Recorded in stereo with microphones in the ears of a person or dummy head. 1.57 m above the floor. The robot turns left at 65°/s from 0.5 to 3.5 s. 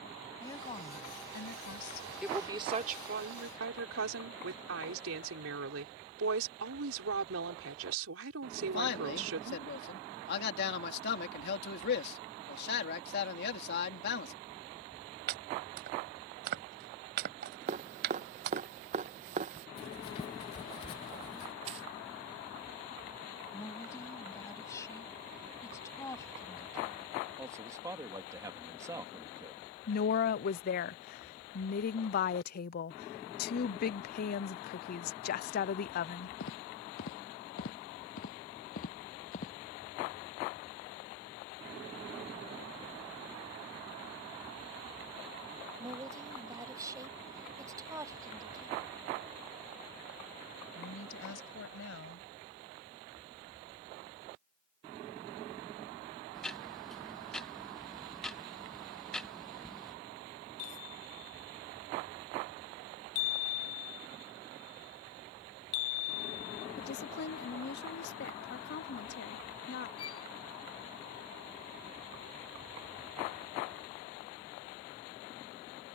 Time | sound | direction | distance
0.4 | a woman speaking | 165° left | ?
2.2 | a woman speaking | 5° right | ?
8.6 | a man speaking | 65° left (ahead or behind) | ?
15.3 | chopping | 60° right (ahead or behind) | ?
17.7 | dripping | 45° right (ahead or behind) | ?
19.8 | writing | 25° left (ahead or behind) | ?
21.7 | a dropped coin | 20° right (ahead or behind) | ?
23.5 | a woman speaking | 20° left (ahead or behind) | ?
27.4 | a man speaking | 20° right (ahead or behind) | ?
29.9 | a woman speaking | 45° left (ahead or behind) | ?
36.4 | footsteps | 60° left (ahead or behind) | ?
45.8 | a woman speaking | 20° right (ahead or behind) | ?
50.8 | a woman speaking | 80° left | ?
56.4 | ticking | centre (ahead or behind) | ?
60.6 | a chime | 80° left | ?
66.8 | a woman speaking | 50° left (ahead or behind) | ?
70.0 | a violin | 30° left (ahead or behind) | ?